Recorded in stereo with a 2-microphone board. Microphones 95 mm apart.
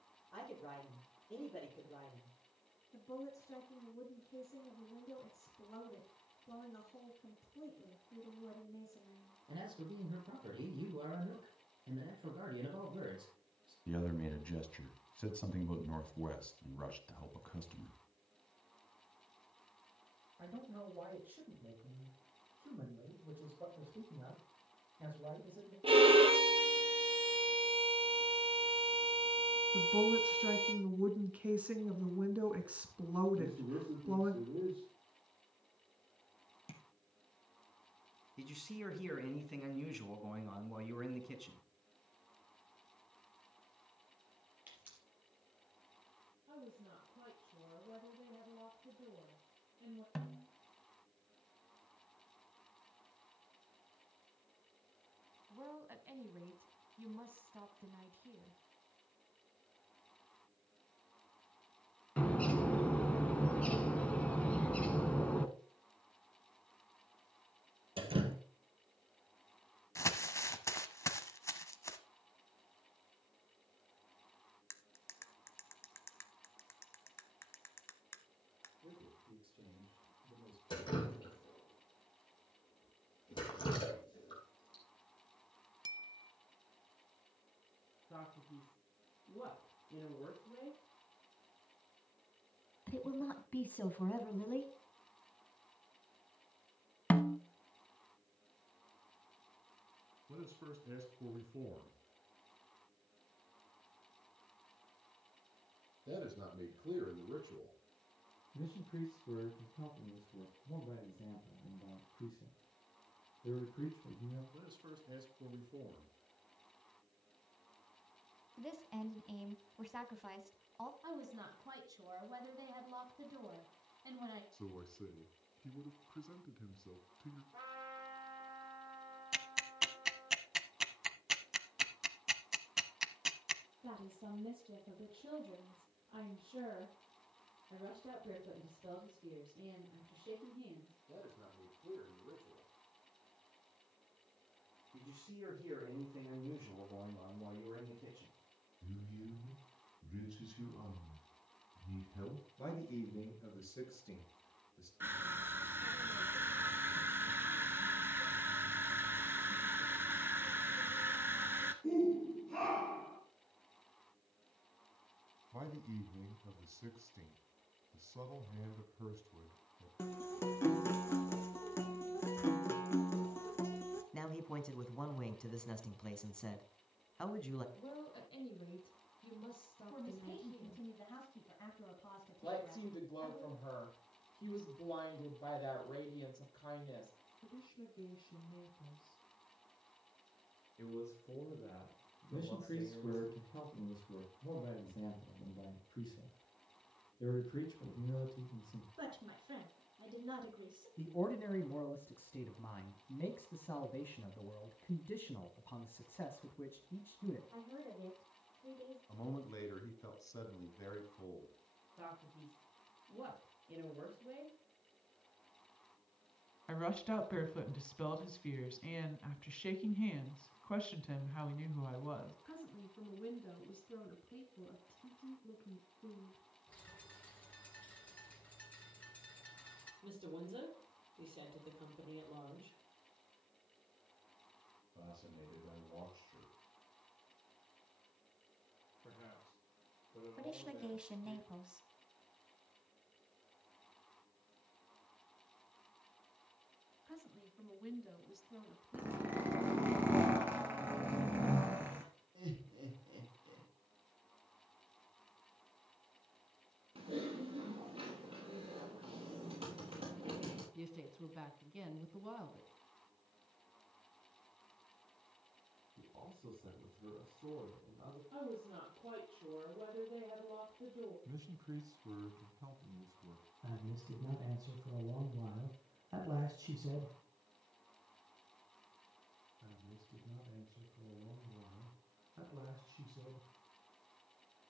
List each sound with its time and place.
0.3 s a man speaking: 10° left (ahead or behind), 5.5 m
2.9 s a woman speaking: 35° left (ahead or behind), 3 m
9.5 s a man speaking: 60° right (ahead or behind), 4.5 m
13.9 s a man speaking: 15° left (ahead or behind), 1.5 m
20.4 s a man speaking: 20° right (ahead or behind), 8 m
25.8 s a violin: 75° right (ahead or behind), 1.6 m
29.7 s a woman speaking: 15° right (ahead or behind), 2 m
33.4 s a man speaking: 70° right (ahead or behind), 5 m
36.7 s tapping: 80° left, 1.9 m
38.4 s a man speaking: centre (ahead or behind), 2 m
44.7 s a pop: 20° right (ahead or behind), 6 m
46.5 s a woman speaking: 65° right (ahead or behind), 5.5 m
50.1 s a snare drum: 5° left (ahead or behind), 1.6 m
55.5 s a woman speaking: 20° right (ahead or behind), 1.3 m
62.2 s a bird: 15° left (ahead or behind), 1.0 m
68.0 s dripping: 70° right (ahead or behind), 1.4 m
70.0 s crumpling: 30° left (ahead or behind), 0.9 m
74.7 s cutlery clinking: 30° left (ahead or behind), 0.8 m
78.8 s a man speaking: 70° right (ahead or behind), 5 m
80.7 s dripping: 55° left (ahead or behind), 3.5 m
85.8 s a bell: 45° right (ahead or behind), 0.6 m
88.1 s a man speaking: 20° left (ahead or behind), 3 m
92.9 s a woman speaking: 20° left (ahead or behind), 1.1 m
97.1 s a snare drum: 15° left (ahead or behind), 0.7 m
100.3 s a man speaking: 30° right (ahead or behind), 1.8 m
106.1 s a man speaking: 45° right (ahead or behind), 4.5 m
108.5 s a man speaking: 45° left (ahead or behind), 3 m
114.5 s a man speaking: 55° right (ahead or behind), 2.5 m
118.6 s a woman speaking: 5° right (ahead or behind), 1.2 m
121.0 s a woman speaking: 40° right (ahead or behind), 2 m
124.5 s a man speaking: 5° left (ahead or behind), 1.6 m
127.5 s a trumpet: 40° right (ahead or behind), 8.5 m
129.3 s ticking: 5° right (ahead or behind), 0.7 m
133.8 s a woman speaking: 65° right (ahead or behind), 7 m
137.7 s a woman speaking: 55° right (ahead or behind), 6 m
141.1 s a man speaking: 20° right (ahead or behind), 6 m
144.9 s a man speaking: 25° right (ahead or behind), 7 m
148.8 s a man speaking: 10° right (ahead or behind), 7 m
152.6 s a man speaking: 35° left (ahead or behind), 4.5 m
155.0 s crushing: 20° right (ahead or behind), 0.9 m
161.8 s a shout: 10° left (ahead or behind), 4.5 m
165.5 s a man speaking: 30° right (ahead or behind), 1.6 m
170.0 s a guitar: 25° left (ahead or behind), 1.1 m
174.1 s a man speaking: 10° left (ahead or behind), 1.4 m
177.8 s a woman speaking: 65° left (ahead or behind), 3.5 m
179.9 s a woman speaking: 30° left (ahead or behind), 2 m
182.4 s a woman speaking: 50° left (ahead or behind), 4 m
187.4 s a woman speaking: 55° left (ahead or behind), 4.5 m
190.8 s a man speaking: 30° left (ahead or behind), 4 m
192.3 s a man speaking: 50° left (ahead or behind), 4 m
199.0 s a woman speaking: 55° right (ahead or behind), 4 m
201.0 s a man speaking: 20° left (ahead or behind), 1.1 m
207.5 s a woman speaking: 35° right (ahead or behind), 7.5 m
209.1 s a man speaking: 40° left (ahead or behind), 1.8 m
212.0 s a man speaking: 20° right (ahead or behind), 5 m
216.7 s a woman speaking: 10° left (ahead or behind), 1.6 m
222.4 s a woman speaking: 15° left (ahead or behind), 2.5 m
226.7 s a bird: 15° left (ahead or behind), 2 m
230.0 s a woman speaking: 75° right (ahead or behind), 5.5 m
234.9 s a man speaking: 50° right (ahead or behind), 5 m
239.0 s a man speaking: 30° left (ahead or behind), 5 m
240.4 s a woman speaking: 10° right (ahead or behind), 1.3 m
247.1 s a woman speaking: 5° right (ahead or behind), 1.7 m
248.9 s a zipper: 20° right (ahead or behind), 2 m
252.3 s laughter: 55° right (ahead or behind), 4 m
256.9 s typing on a keyboard: 85° right, 4 m
260.8 s a woman speaking: 5° right (ahead or behind), 1.7 m
266.0 s a man speaking: 75° right (ahead or behind), 7 m
268.3 s a woman speaking: 75° right (ahead or behind), 5.5 m
271.2 s a man speaking: 40° right (ahead or behind), 1.9 m
273.6 s a man speaking: 40° right (ahead or behind), 2.5 m
279.6 s a man speaking: 40° right (ahead or behind), 2.5 m